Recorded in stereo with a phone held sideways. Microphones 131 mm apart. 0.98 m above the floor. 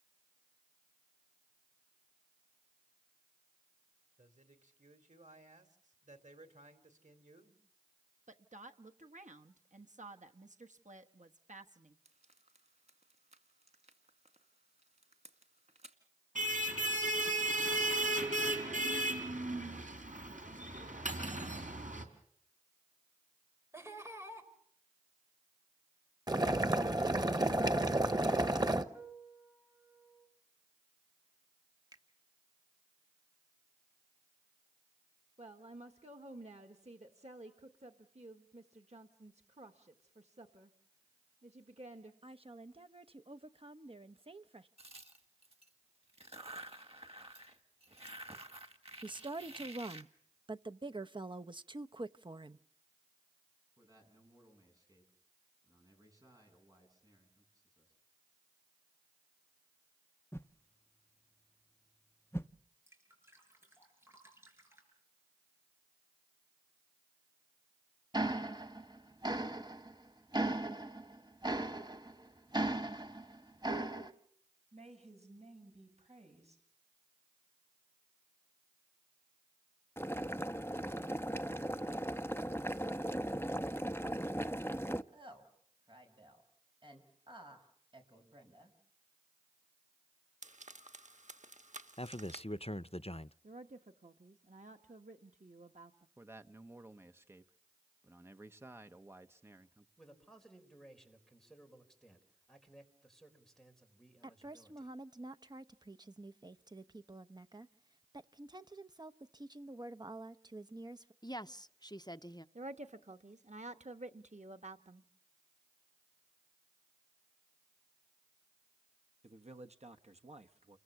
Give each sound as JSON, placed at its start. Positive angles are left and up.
{"t": 4.2, "sound": "a man speaking", "side_deg": -70, "distance_m": 2.5}
{"t": 8.3, "sound": "a woman speaking", "side_deg": -70, "distance_m": 1.2}
{"t": 12.1, "sound": "frying", "side_deg": -60, "distance_m": 2.0}
{"t": 16.4, "sound": "a car horn", "side_deg": -75, "distance_m": 3.0}
{"t": 21.1, "sound": "cutlery clinking", "side_deg": -70, "distance_m": 6.0}
{"t": 23.7, "sound": "laughter", "side_deg": -20, "distance_m": 3.5}
{"t": 26.3, "sound": "boiling", "side_deg": -30, "distance_m": 1.1}
{"t": 28.9, "sound": "a piano", "side_deg": -15, "distance_m": 3.5}
{"t": 31.9, "sound": "a finger snap", "side_deg": -30, "distance_m": 1.2}
{"t": 35.4, "sound": "a woman speaking", "side_deg": -55, "distance_m": 1.5}
{"t": 42.2, "sound": "a woman speaking", "side_deg": -45, "distance_m": 1.0}
{"t": 44.8, "sound": "a crack", "side_deg": -50, "distance_m": 1.7}
{"t": 49.0, "sound": "a woman speaking", "side_deg": -40, "distance_m": 0.7}
{"t": 53.8, "sound": "a man speaking", "side_deg": -30, "distance_m": 8.5}
{"t": 60.3, "sound": "a whoosh", "side_deg": 20, "distance_m": 0.6}
{"t": 62.9, "sound": "dripping", "side_deg": -20, "distance_m": 6.5}
{"t": 68.1, "sound": "ticking", "side_deg": -35, "distance_m": 1.2}
{"t": 74.7, "sound": "a woman speaking", "side_deg": -55, "distance_m": 6.5}
{"t": 80.0, "sound": "boiling", "side_deg": 20, "distance_m": 0.6}
{"t": 85.1, "sound": "a woman speaking", "side_deg": -40, "distance_m": 5.5}
{"t": 90.4, "sound": "frying", "side_deg": -65, "distance_m": 0.9}
{"t": 92.0, "sound": "a man speaking", "side_deg": 50, "distance_m": 0.5}
{"t": 93.4, "sound": "a woman speaking", "side_deg": -70, "distance_m": 1.1}
{"t": 96.2, "sound": "a man speaking", "side_deg": -20, "distance_m": 1.0}
{"t": 100.0, "sound": "a man speaking", "side_deg": 5, "distance_m": 4.0}
{"t": 104.2, "sound": "a woman speaking", "side_deg": -30, "distance_m": 1.0}
{"t": 111.2, "sound": "a woman speaking", "side_deg": 30, "distance_m": 0.7}
{"t": 112.5, "sound": "a woman speaking", "side_deg": -65, "distance_m": 1.1}
{"t": 119.2, "sound": "a man speaking", "side_deg": -55, "distance_m": 1.2}